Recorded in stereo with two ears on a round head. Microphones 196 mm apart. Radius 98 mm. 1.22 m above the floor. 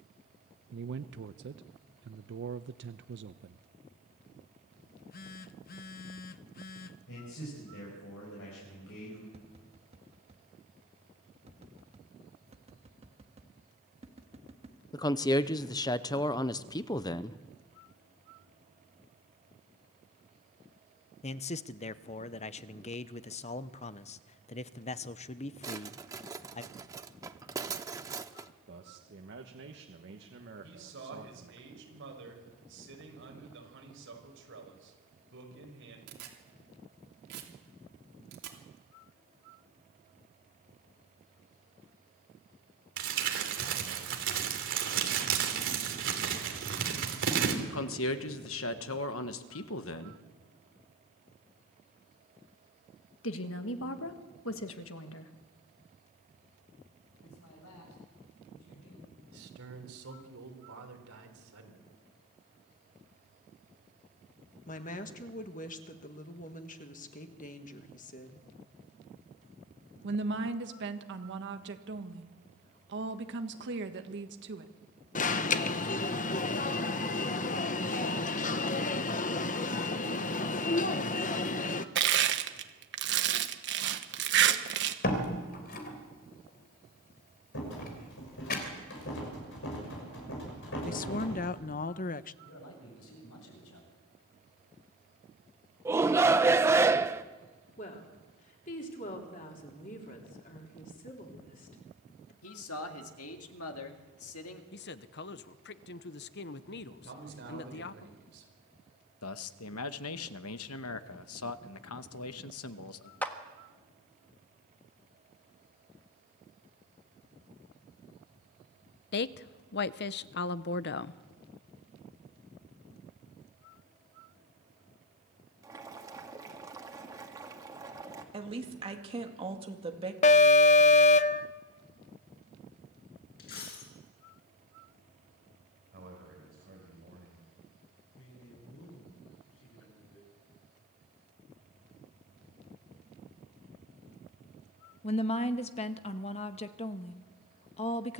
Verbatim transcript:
And he went towards it, and the door of the tent was open. They insisted, therefore, that I should engage with them. The concierges of the chateau are honest people, then. They insisted, therefore, that I should engage with a solemn promise that if the vessel should be freed, I... Thus, the imagination of ancient America... He saw his aged mother sitting under the honeysuckle trellis, book in hand. The concierges of the chateau are honest people, then. Did you know me, Barbara? Was his rejoinder. It's my lad. The stern, sulky old father died suddenly. My master would wish that the little woman should escape danger, he said. When the mind is bent on one object only, all becomes clear that leads to it. They swarmed out in all directions. You're likely to see much of each other. Well, these twelve thousand livres are his civil list. He saw his aged mother sitting... He said the colors were pricked into the skin with needles, and that the... Thus, the imagination of ancient America sought in the constellation symbols... Baked whitefish a la Bordeaux. At least I can't alter the back. However, it was hardly morning. Maybe a moon, she recommended. When the mind is bent on one object only, all becomes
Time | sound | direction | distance
0.7 | a man speaking | 55° right (ahead or behind) | 0.5 m
4.8 | a phone buzzing | 45° left (ahead or behind) | 0.8 m
7.1 | a man speaking | 70° left (ahead or behind) | 6 m
9.3 | tapping | 30° right (ahead or behind) | 1.4 m
14.9 | a woman speaking | 20° left (ahead or behind) | 0.5 m
21.2 | a man speaking | 30° left (ahead or behind) | 0.6 m
25.6 | a drawer | 15° right (ahead or behind) | 0.7 m
28.7 | a man speaking | 60° right (ahead or behind) | 1.3 m
30.6 | a man speaking | 65° right (ahead or behind) | 6 m
36.1 | tearing paper | 85° right | 3 m
43.0 | crumpling | 65° right (ahead or behind) | 3 m
47.6 | a woman speaking | 70° left (ahead or behind) | 1.3 m
53.2 | a woman speaking | 65° left (ahead or behind) | 1.5 m
57.2 | a man speaking | 80° left | 8 m
59.3 | a man speaking | 80° right | 4 m
64.7 | a woman speaking | 40° left (ahead or behind) | 1.5 m
70.0 | a woman speaking | 60° right (ahead or behind) | 1.6 m
75.2 | an alarm | 40° left (ahead or behind) | 0.9 m
82.0 | crushing | 60° right (ahead or behind) | 1.3 m
85.0 | a door slam | 50° left (ahead or behind) | 3.5 m
87.5 | a rattle | 65° left (ahead or behind) | 6 m
90.8 | a woman speaking | 40° left (ahead or behind) | 0.6 m
92.4 | a man speaking | 85° left | 7.5 m
95.8 | a shout | 15° right (ahead or behind) | 0.9 m
97.8 | a woman speaking | 40° left (ahead or behind) | 3.5 m
102.4 | a man speaking | 75° left (ahead or behind) | 2 m
104.7 | a man speaking | 55° left (ahead or behind) | 0.8 m
107.0 | a man speaking | 60° right (ahead or behind) | 4 m
109.2 | a man speaking | 85° left | 1.0 m
113.2 | a clap | 10° left (ahead or behind) | 1.2 m
119.1 | a woman speaking | 55° left (ahead or behind) | 0.6 m
125.6 | boiling | 15° right (ahead or behind) | 1.6 m
128.3 | a woman speaking | 30° right (ahead or behind) | 2 m
130.2 | an alarm | 35° left (ahead or behind) | 0.6 m
133.4 | a dropped coin | 50° left (ahead or behind) | 5 m
135.9 | a man speaking | 50° right (ahead or behind) | 5 m
138.1 | a man speaking | 70° left (ahead or behind) | 8.5 m
145.0 | a woman speaking | 30° left (ahead or behind) | 1.0 m